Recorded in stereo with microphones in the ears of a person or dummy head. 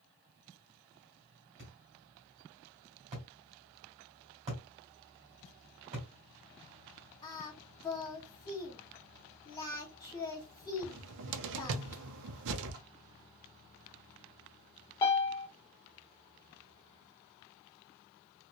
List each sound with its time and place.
1.6 s a thud: 25° right (ahead or behind), 2 m
7.2 s singing: 30° left (ahead or behind), 1.9 m
10.8 s a cupboard door: 70° right (ahead or behind), 0.9 m
15.0 s a piano: 15° left (ahead or behind), 1.1 m